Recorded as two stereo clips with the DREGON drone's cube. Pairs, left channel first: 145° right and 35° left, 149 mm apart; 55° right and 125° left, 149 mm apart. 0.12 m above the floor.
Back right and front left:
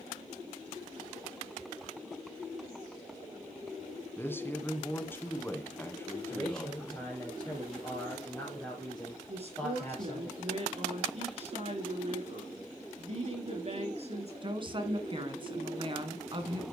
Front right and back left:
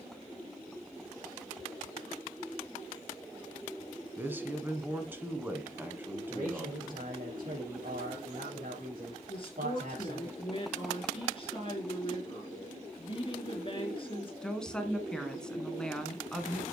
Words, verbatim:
This he had been born too late, actually. Too Duration, time, and eternity are, not without reason, thought to have something. Went on each side of the river, beating the banks and no sudden appearance in the land of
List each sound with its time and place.
4.2 s a man speaking: 175° left, 1.4 m
6.3 s a man speaking: 135° left, 5 m
9.3 s a woman speaking: 5° right, 3.5 m
14.4 s a woman speaking: 25° left, 1.5 m